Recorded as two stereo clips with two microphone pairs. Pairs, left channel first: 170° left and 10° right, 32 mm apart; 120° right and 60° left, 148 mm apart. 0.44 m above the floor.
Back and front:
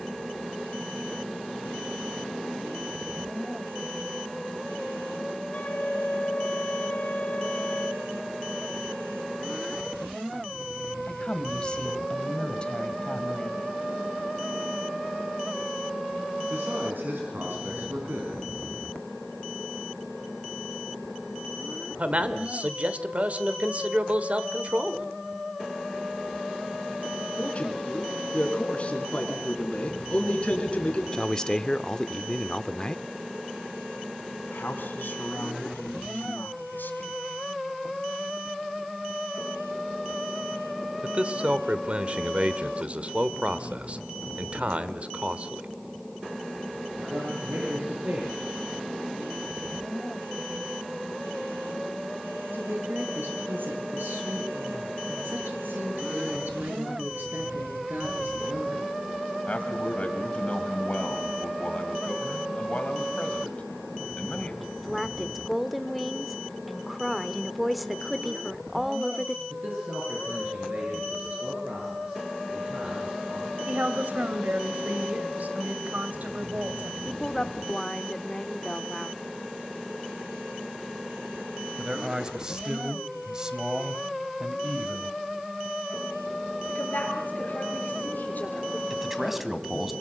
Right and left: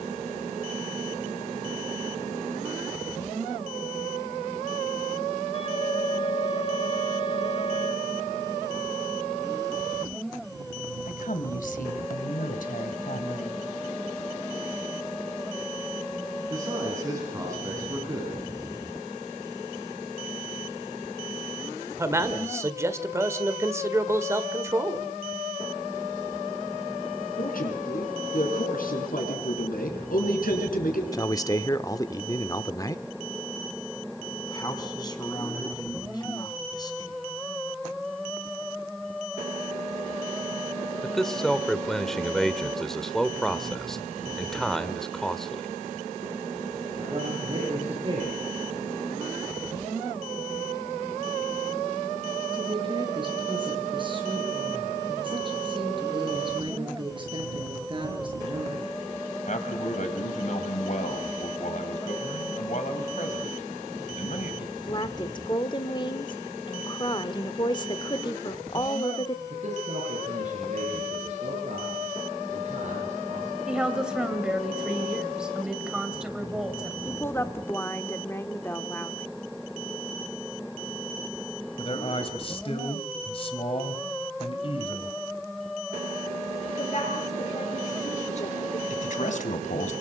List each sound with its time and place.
5.5 s a flute: 160° right, 2 m
11.1 s a woman speaking: 135° right, 2 m
16.5 s a man speaking: 10° right, 4.5 m
22.0 s a man speaking: 5° right, 1.6 m
27.4 s a man speaking: 140° right, 5.5 m
31.1 s a man speaking: 155° right, 0.8 m
34.5 s a man speaking: 175° left, 4 m
41.0 s a man speaking: 35° right, 1.2 m
47.0 s a man speaking: straight ahead, 8 m
52.5 s a woman speaking: straight ahead, 6.5 m
59.5 s a man speaking: 145° right, 3.5 m
64.6 s a woman speaking: 95° right, 1.1 m
69.5 s a man speaking: 20° left, 7 m
73.7 s a woman speaking: 25° right, 2.5 m
77.0 s a woman speaking: 165° right, 0.7 m
81.8 s a man speaking: 75° right, 2.5 m
86.7 s a woman speaking: 160° right, 7.5 m
88.9 s a man speaking: 95° right, 2.5 m